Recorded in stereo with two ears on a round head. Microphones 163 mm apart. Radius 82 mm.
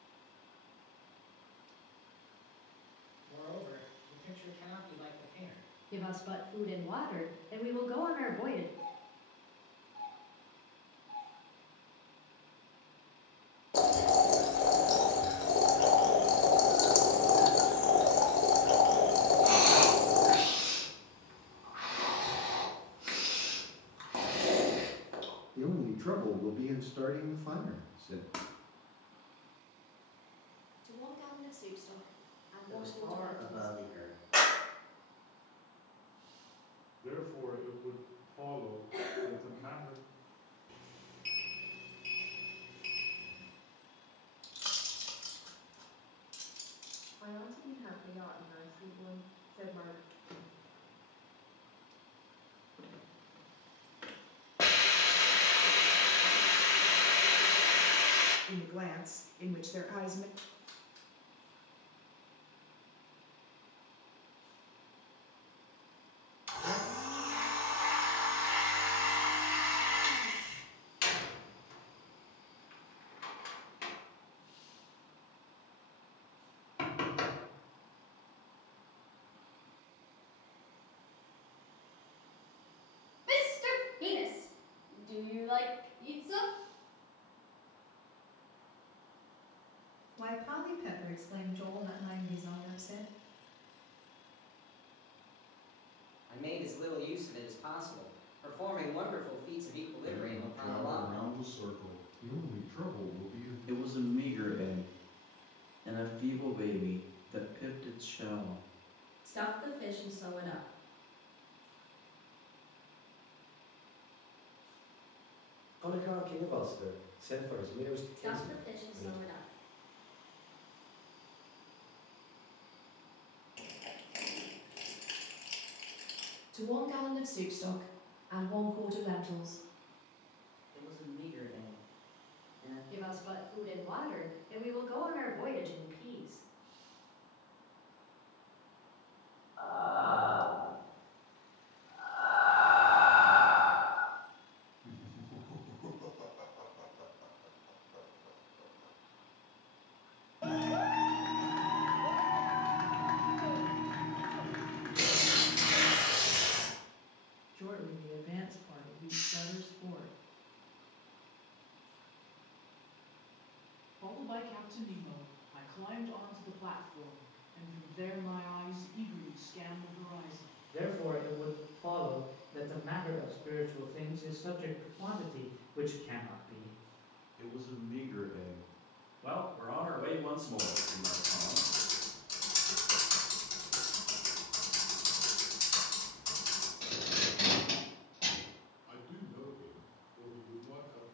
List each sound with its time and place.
3.3 s a man speaking: 35° right (ahead or behind), 1.9 m
5.9 s a woman speaking: 20° left (ahead or behind), 0.8 m
8.8 s a doorbell: 15° right (ahead or behind), 1.8 m
13.7 s boiling: 65° left (ahead or behind), 0.5 m
19.4 s breathing: 50° right (ahead or behind), 1.1 m
25.6 s a man speaking: 20° right (ahead or behind), 0.9 m
28.3 s crumpling: 5° left (ahead or behind), 0.5 m
30.8 s a woman speaking: 35° left (ahead or behind), 0.7 m
32.7 s a man speaking: 5° left (ahead or behind), 1.0 m
34.3 s a clap: 5° right (ahead or behind), 1.4 m
37.0 s a man speaking: 20° right (ahead or behind), 1.3 m
38.9 s a cough: 40° left (ahead or behind), 1.2 m
40.7 s a sliding door: 40° right (ahead or behind), 0.8 m
44.4 s a pop: 15° right (ahead or behind), 0.7 m
47.2 s a woman speaking: 25° left (ahead or behind), 0.9 m
50.1 s a drawer: 10° right (ahead or behind), 0.6 m
54.6 s a hiss: 15° left (ahead or behind), 0.5 m
58.5 s a woman speaking: 5° right (ahead or behind), 0.6 m
60.4 s a splash: 10° right (ahead or behind), 1.4 m
66.5 s a blender: 10° right (ahead or behind), 0.5 m
71.0 s a door slam: 50° left (ahead or behind), 0.8 m
76.8 s knocking: 25° left (ahead or behind), 0.9 m
83.3 s a shout: 20° right (ahead or behind), 1.3 m
90.2 s a woman speaking: 45° right (ahead or behind), 1.6 m
96.3 s a man speaking: 20° left (ahead or behind), 1.2 m
100.0 s a man speaking: 35° right (ahead or behind), 1.7 m
102.2 s a man speaking: 45° right (ahead or behind), 1.6 m
103.7 s a man speaking: 25° right (ahead or behind), 0.8 m
109.2 s a woman speaking: 45° right (ahead or behind), 1.7 m
115.8 s a man speaking: 40° right (ahead or behind), 0.9 m
118.2 s a woman speaking: 30° right (ahead or behind), 1.8 m
123.6 s crushing: 30° left (ahead or behind), 0.8 m
126.5 s a woman speaking: 20° right (ahead or behind), 1.9 m
130.7 s a man speaking: 20° right (ahead or behind), 2.0 m
132.9 s a woman speaking: 5° right (ahead or behind), 1.9 m
139.6 s breathing: 55° left (ahead or behind), 0.8 m
144.8 s laughter: 15° left (ahead or behind), 1.5 m
150.4 s a clap: 10° left (ahead or behind), 0.5 m
154.9 s tearing paper: 30° right (ahead or behind), 1.7 m
157.6 s a woman speaking: 5° right (ahead or behind), 0.8 m
159.1 s a hiss: 10° left (ahead or behind), 0.9 m
164.0 s a woman speaking: 15° right (ahead or behind), 1.3 m
170.7 s a man speaking: centre (ahead or behind), 0.9 m
177.4 s a man speaking: 40° left (ahead or behind), 1.3 m
179.2 s a man speaking: 45° right (ahead or behind), 0.9 m
180.6 s typing on a keyboard: 25° left (ahead or behind), 1.1 m
186.8 s tape being pulled: 40° right (ahead or behind), 1.9 m
188.9 s a man speaking: 35° right (ahead or behind), 1.0 m